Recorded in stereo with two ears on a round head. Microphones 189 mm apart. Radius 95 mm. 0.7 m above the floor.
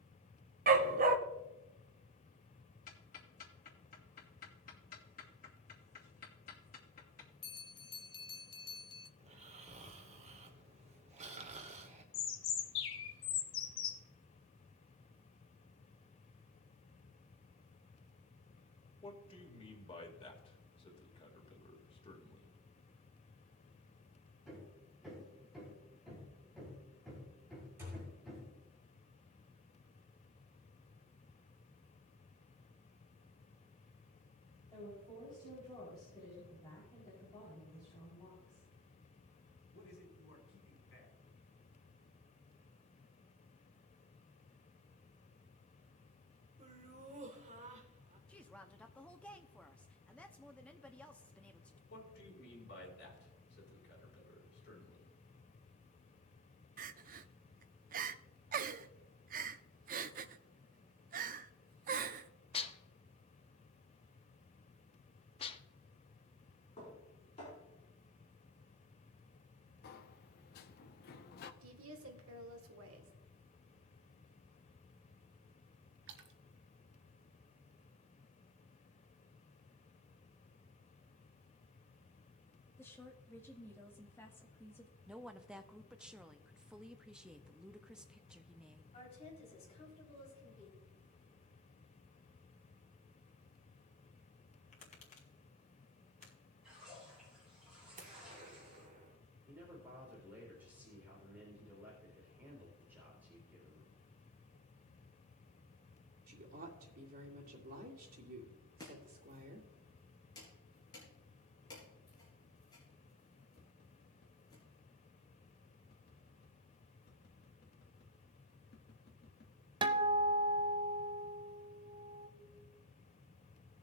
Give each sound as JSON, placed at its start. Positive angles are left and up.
{"t": 0.7, "sound": "a dog barking", "side_deg": -45, "distance_m": 1.0}
{"t": 2.9, "sound": "ticking", "side_deg": 40, "distance_m": 3.0}
{"t": 7.4, "sound": "a bell", "side_deg": 20, "distance_m": 0.6}
{"t": 9.2, "sound": "snoring", "side_deg": -35, "distance_m": 1.2}
{"t": 12.1, "sound": "a bird", "side_deg": 65, "distance_m": 1.3}
{"t": 19.0, "sound": "a man speaking", "side_deg": 25, "distance_m": 2.5}
{"t": 24.4, "sound": "hammering", "side_deg": 0, "distance_m": 4.0}
{"t": 27.8, "sound": "a thud", "side_deg": -10, "distance_m": 6.0}
{"t": 34.7, "sound": "a woman speaking", "side_deg": 20, "distance_m": 4.5}
{"t": 39.7, "sound": "a man speaking", "side_deg": 60, "distance_m": 5.0}
{"t": 46.6, "sound": "laughter", "side_deg": -35, "distance_m": 1.9}
{"t": 48.3, "sound": "a woman speaking", "side_deg": 5, "distance_m": 0.8}
{"t": 51.9, "sound": "a man speaking", "side_deg": 50, "distance_m": 5.5}
{"t": 56.8, "sound": "crying", "side_deg": -40, "distance_m": 0.5}
{"t": 62.5, "sound": "dishes clattering", "side_deg": 25, "distance_m": 0.8}
{"t": 66.8, "sound": "dishes clattering", "side_deg": 30, "distance_m": 5.5}
{"t": 69.8, "sound": "a sliding door", "side_deg": 50, "distance_m": 0.7}
{"t": 71.6, "sound": "a woman speaking", "side_deg": -70, "distance_m": 1.7}
{"t": 76.1, "sound": "a splash", "side_deg": -60, "distance_m": 1.0}
{"t": 82.8, "sound": "a woman speaking", "side_deg": 10, "distance_m": 1.4}
{"t": 85.1, "sound": "a woman speaking", "side_deg": -5, "distance_m": 0.6}
{"t": 88.9, "sound": "a woman speaking", "side_deg": 30, "distance_m": 4.0}
{"t": 94.7, "sound": "tapping", "side_deg": 40, "distance_m": 2.0}
{"t": 96.6, "sound": "a splash", "side_deg": -5, "distance_m": 4.5}
{"t": 98.0, "sound": "a gunshot", "side_deg": -40, "distance_m": 1.3}
{"t": 99.5, "sound": "a man speaking", "side_deg": -10, "distance_m": 4.0}
{"t": 106.3, "sound": "a woman speaking", "side_deg": -50, "distance_m": 2.0}
{"t": 108.8, "sound": "chopping", "side_deg": 20, "distance_m": 4.0}
{"t": 113.6, "sound": "tapping", "side_deg": 50, "distance_m": 1.5}
{"t": 119.8, "sound": "a guitar", "side_deg": -20, "distance_m": 0.7}